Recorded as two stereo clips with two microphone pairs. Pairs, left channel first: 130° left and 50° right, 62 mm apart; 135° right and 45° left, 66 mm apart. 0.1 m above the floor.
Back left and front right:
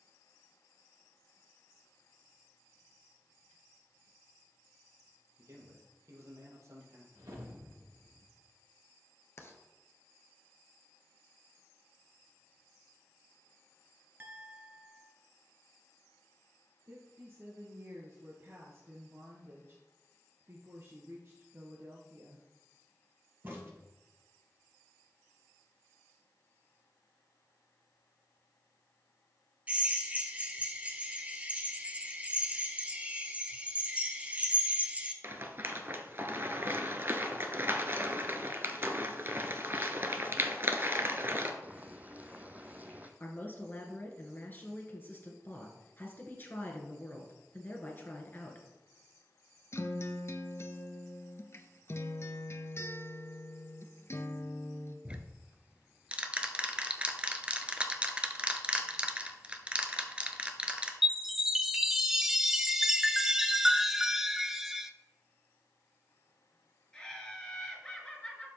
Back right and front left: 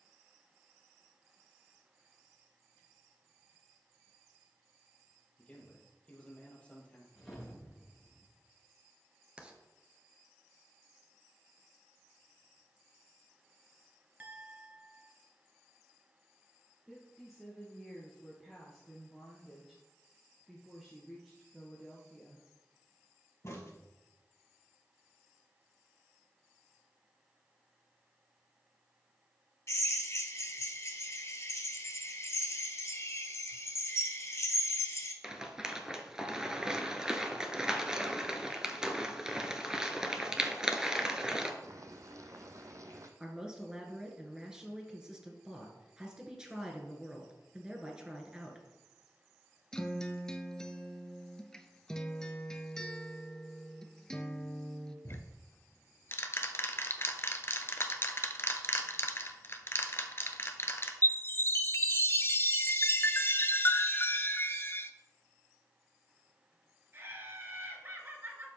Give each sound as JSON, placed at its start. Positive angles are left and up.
{"t": 5.4, "sound": "a man speaking", "azimuth_deg": -70, "distance_m": 2.5}
{"t": 7.1, "sound": "a whoosh", "azimuth_deg": -50, "distance_m": 4.0}
{"t": 9.4, "sound": "writing", "azimuth_deg": 110, "distance_m": 1.1}
{"t": 14.2, "sound": "a clink", "azimuth_deg": -10, "distance_m": 0.8}
{"t": 16.9, "sound": "a woman speaking", "azimuth_deg": -45, "distance_m": 1.9}
{"t": 23.4, "sound": "a crack", "azimuth_deg": -100, "distance_m": 2.5}
{"t": 29.7, "sound": "a drill", "azimuth_deg": -110, "distance_m": 1.1}
{"t": 35.2, "sound": "a rattle", "azimuth_deg": -30, "distance_m": 0.9}
{"t": 41.6, "sound": "boiling", "azimuth_deg": 10, "distance_m": 0.9}
{"t": 43.2, "sound": "a man speaking", "azimuth_deg": 110, "distance_m": 1.6}
{"t": 49.7, "sound": "a guitar", "azimuth_deg": 145, "distance_m": 0.6}
{"t": 55.0, "sound": "ticking", "azimuth_deg": -110, "distance_m": 0.8}
{"t": 61.0, "sound": "a chime", "azimuth_deg": -130, "distance_m": 0.5}
{"t": 66.9, "sound": "laughter", "azimuth_deg": 60, "distance_m": 2.0}